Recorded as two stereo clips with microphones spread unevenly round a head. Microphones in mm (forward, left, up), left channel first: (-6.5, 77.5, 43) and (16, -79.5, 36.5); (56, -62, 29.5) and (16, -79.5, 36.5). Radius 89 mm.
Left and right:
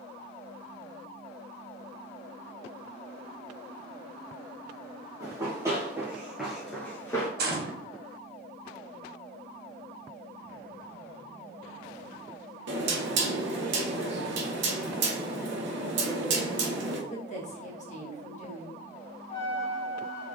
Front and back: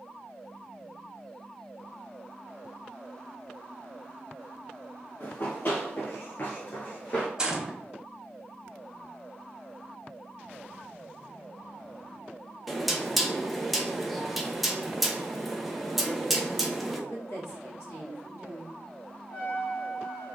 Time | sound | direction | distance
5.2 | running footsteps | 15° right | 1.8 m
7.4 | a gunshot | 100° right | 0.7 m
12.7 | knocking | 70° right | 0.9 m
17.1 | a woman speaking | 50° left | 1.3 m
19.3 | a trumpet | 45° left | 1.6 m